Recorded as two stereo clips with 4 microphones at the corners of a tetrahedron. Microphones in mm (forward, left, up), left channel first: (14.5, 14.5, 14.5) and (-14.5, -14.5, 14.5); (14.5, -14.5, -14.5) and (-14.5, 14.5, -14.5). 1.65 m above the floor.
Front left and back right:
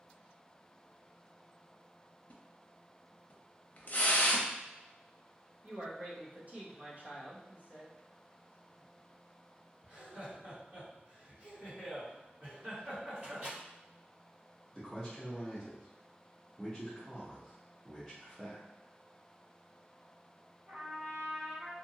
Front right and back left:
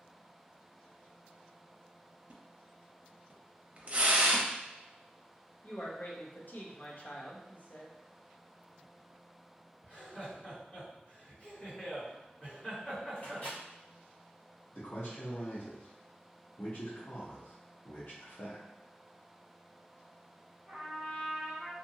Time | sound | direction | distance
2.3 | a splash | 85° left | 0.5 m
5.6 | a woman speaking | 85° right | 0.8 m
9.8 | laughter | 95° right | 1.5 m
13.2 | a microwave | 85° right | 1.6 m
14.7 | a man speaking | 45° right | 0.8 m
20.7 | a trumpet | 160° right | 1.4 m